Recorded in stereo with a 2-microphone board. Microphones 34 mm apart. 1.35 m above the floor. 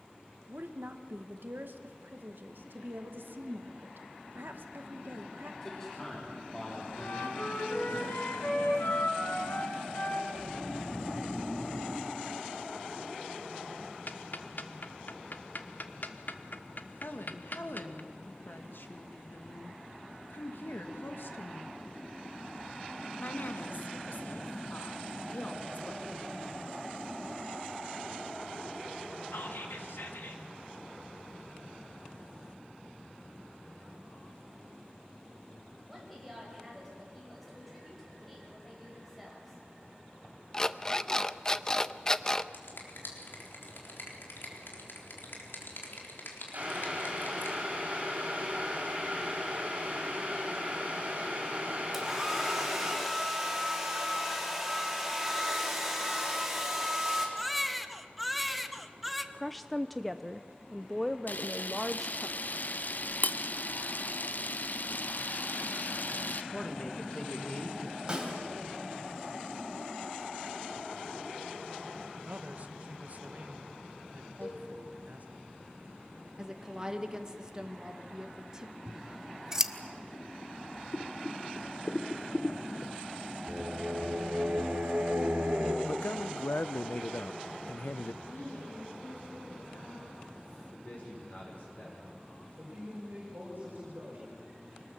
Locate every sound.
0.5 s a woman speaking: 75° right (ahead or behind), 1.7 m
5.6 s a man speaking: 15° left (ahead or behind), 3.5 m
7.0 s a flute: 75° left (ahead or behind), 4 m
10.3 s snoring: 85° left, 9.5 m
14.1 s ticking: 60° left (ahead or behind), 1.0 m
17.0 s a woman speaking: 85° left, 1.7 m
23.2 s a woman speaking: 60° left (ahead or behind), 2 m
29.3 s whispering: 85° left, 2.5 m
35.9 s a woman speaking: centre (ahead or behind), 8.5 m
40.5 s an alarm clock: 20° left (ahead or behind), 0.5 m
42.5 s a finger snap: 85° left, 3.5 m
46.5 s boiling: 50° right (ahead or behind), 8.5 m
51.9 s a hair dryer: 10° right (ahead or behind), 3.5 m
57.4 s a baby crying: centre (ahead or behind), 1.0 m
59.3 s a woman speaking: 5° left (ahead or behind), 0.6 m
61.3 s a camera shutter: 55° left (ahead or behind), 0.7 m
66.5 s a man speaking: 35° left (ahead or behind), 1.8 m
68.1 s a snare drum: 25° right (ahead or behind), 3.5 m
72.2 s a man speaking: 45° right (ahead or behind), 1.4 m
74.4 s a cowbell: 80° left, 6 m
76.4 s a woman speaking: 15° right (ahead or behind), 1.3 m
78.9 s scissors: 15° right (ahead or behind), 0.8 m
80.9 s boiling: 45° left (ahead or behind), 1.0 m
83.5 s singing: 50° right (ahead or behind), 3 m
85.8 s a man speaking: 75° left (ahead or behind), 0.6 m
88.2 s a woman speaking: 80° left, 8.5 m
90.7 s a man speaking: 55° left (ahead or behind), 5.5 m
92.6 s a man speaking: 55° right (ahead or behind), 5.5 m